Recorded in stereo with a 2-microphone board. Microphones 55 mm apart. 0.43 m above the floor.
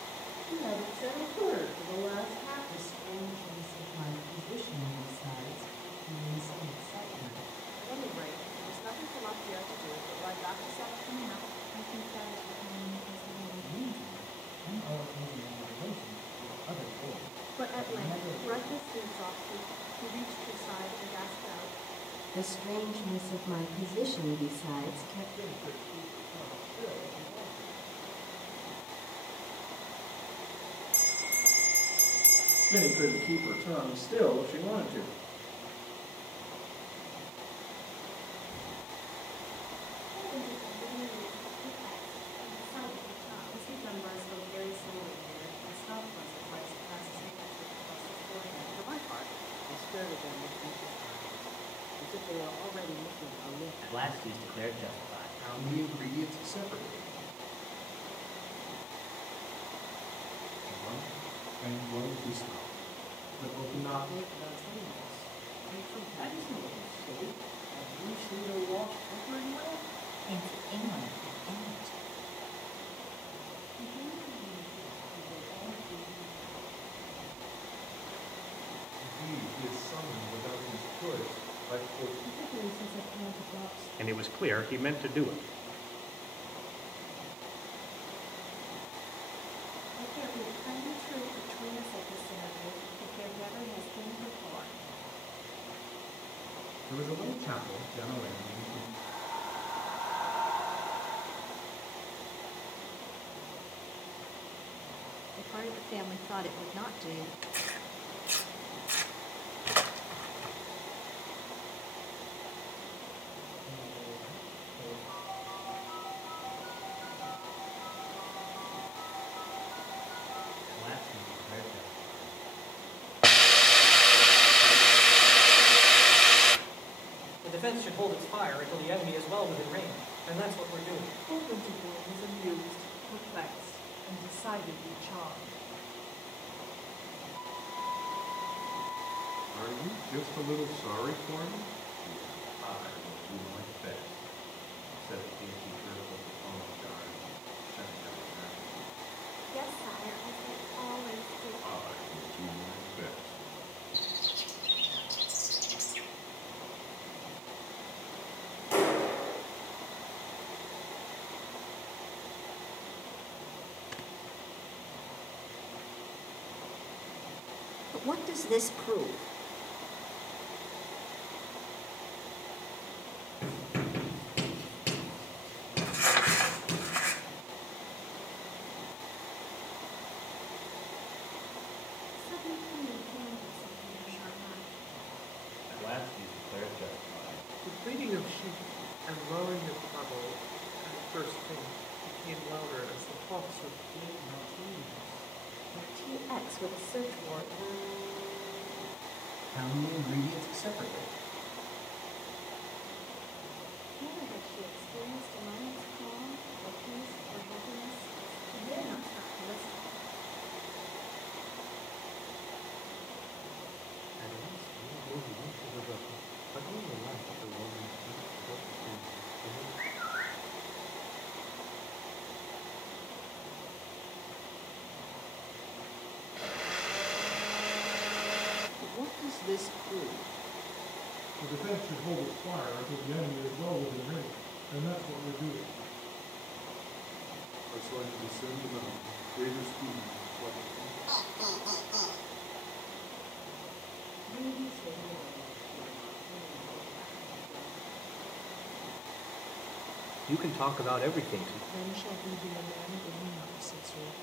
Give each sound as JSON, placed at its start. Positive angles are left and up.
{"t": 0.5, "sound": "a woman speaking", "side_deg": 40, "distance_m": 1.5}
{"t": 2.7, "sound": "a woman speaking", "side_deg": -55, "distance_m": 2.5}
{"t": 7.8, "sound": "a woman speaking", "side_deg": 15, "distance_m": 1.2}
{"t": 11.0, "sound": "a woman speaking", "side_deg": 10, "distance_m": 2.5}
{"t": 13.6, "sound": "a man speaking", "side_deg": -55, "distance_m": 1.7}
{"t": 17.6, "sound": "a woman speaking", "side_deg": 10, "distance_m": 0.9}
{"t": 22.3, "sound": "a woman speaking", "side_deg": 5, "distance_m": 3.0}
{"t": 25.4, "sound": "a man speaking", "side_deg": 35, "distance_m": 5.0}
{"t": 30.9, "sound": "a bell", "side_deg": -40, "distance_m": 0.9}
{"t": 32.7, "sound": "a man speaking", "side_deg": 20, "distance_m": 6.5}
{"t": 38.3, "sound": "a child speaking", "side_deg": -60, "distance_m": 1.2}
{"t": 40.1, "sound": "a woman speaking", "side_deg": 20, "distance_m": 2.5}
{"t": 43.5, "sound": "a woman speaking", "side_deg": 40, "distance_m": 3.0}
{"t": 48.8, "sound": "a man speaking", "side_deg": 20, "distance_m": 0.9}
{"t": 53.8, "sound": "a man speaking", "side_deg": -30, "distance_m": 2.5}
{"t": 55.4, "sound": "a man speaking", "side_deg": -5, "distance_m": 3.5}
{"t": 60.7, "sound": "a man speaking", "side_deg": 25, "distance_m": 4.0}
{"t": 64.1, "sound": "a man speaking", "side_deg": 15, "distance_m": 3.0}
{"t": 66.2, "sound": "a man speaking", "side_deg": 35, "distance_m": 2.0}
{"t": 70.3, "sound": "a woman speaking", "side_deg": -15, "distance_m": 2.5}
{"t": 73.8, "sound": "a woman speaking", "side_deg": 30, "distance_m": 2.5}
{"t": 75.3, "sound": "footsteps", "side_deg": 10, "distance_m": 1.7}
{"t": 79.0, "sound": "a man speaking", "side_deg": -40, "distance_m": 2.0}
{"t": 82.2, "sound": "a woman speaking", "side_deg": 0, "distance_m": 2.0}
{"t": 84.0, "sound": "a man speaking", "side_deg": -20, "distance_m": 0.7}
{"t": 90.0, "sound": "a woman speaking", "side_deg": 25, "distance_m": 2.5}
{"t": 96.9, "sound": "a man speaking", "side_deg": 50, "distance_m": 4.0}
{"t": 98.9, "sound": "breathing", "side_deg": 50, "distance_m": 6.0}
{"t": 105.4, "sound": "a woman speaking", "side_deg": 10, "distance_m": 0.8}
{"t": 107.4, "sound": "tearing paper", "side_deg": -40, "distance_m": 0.7}
{"t": 113.7, "sound": "a man speaking", "side_deg": -25, "distance_m": 1.6}
{"t": 115.1, "sound": "a ringtone", "side_deg": 40, "distance_m": 6.5}
{"t": 120.7, "sound": "a man speaking", "side_deg": -45, "distance_m": 3.5}
{"t": 123.2, "sound": "a hiss", "side_deg": 10, "distance_m": 0.5}
{"t": 127.4, "sound": "a man speaking", "side_deg": 30, "distance_m": 1.6}
{"t": 131.3, "sound": "a woman speaking", "side_deg": -30, "distance_m": 1.9}
{"t": 137.3, "sound": "a flute", "side_deg": 15, "distance_m": 6.0}
{"t": 139.5, "sound": "a man speaking", "side_deg": -10, "distance_m": 3.0}
{"t": 142.6, "sound": "a man speaking", "side_deg": -15, "distance_m": 3.5}
{"t": 149.5, "sound": "a woman speaking", "side_deg": 40, "distance_m": 1.4}
{"t": 151.6, "sound": "a man speaking", "side_deg": 5, "distance_m": 4.0}
{"t": 153.9, "sound": "a bird", "side_deg": 45, "distance_m": 2.5}
{"t": 158.7, "sound": "a clap", "side_deg": 40, "distance_m": 3.0}
{"t": 163.9, "sound": "snoring", "side_deg": 15, "distance_m": 0.7}
{"t": 167.9, "sound": "a woman speaking", "side_deg": 5, "distance_m": 0.8}
{"t": 173.4, "sound": "writing", "side_deg": 35, "distance_m": 5.5}
{"t": 175.8, "sound": "crumpling", "side_deg": 40, "distance_m": 2.0}
{"t": 182.1, "sound": "a woman speaking", "side_deg": 0, "distance_m": 4.5}
{"t": 185.7, "sound": "a man speaking", "side_deg": 45, "distance_m": 1.9}
{"t": 187.7, "sound": "a woman speaking", "side_deg": -30, "distance_m": 1.0}
{"t": 193.9, "sound": "a man speaking", "side_deg": 55, "distance_m": 3.0}
{"t": 195.9, "sound": "a woman speaking", "side_deg": 30, "distance_m": 1.1}
{"t": 197.6, "sound": "a guitar", "side_deg": 60, "distance_m": 2.5}
{"t": 199.5, "sound": "a man speaking", "side_deg": -60, "distance_m": 2.5}
{"t": 204.0, "sound": "a woman speaking", "side_deg": 10, "distance_m": 1.0}
{"t": 208.5, "sound": "a woman speaking", "side_deg": -30, "distance_m": 1.9}
{"t": 214.2, "sound": "a man speaking", "side_deg": 30, "distance_m": 1.0}
{"t": 219.8, "sound": "a bird", "side_deg": 35, "distance_m": 5.0}
{"t": 226.4, "sound": "a blender", "side_deg": -15, "distance_m": 0.6}
{"t": 228.8, "sound": "a woman speaking", "side_deg": -5, "distance_m": 0.7}
{"t": 231.4, "sound": "a man speaking", "side_deg": 0, "distance_m": 5.5}
{"t": 237.7, "sound": "a man speaking", "side_deg": -30, "distance_m": 3.5}
{"t": 241.1, "sound": "laughter", "side_deg": -35, "distance_m": 1.9}
{"t": 244.3, "sound": "a woman speaking", "side_deg": 25, "distance_m": 3.5}
{"t": 250.3, "sound": "a man speaking", "side_deg": 25, "distance_m": 0.8}
{"t": 251.7, "sound": "a woman speaking", "side_deg": -10, "distance_m": 0.8}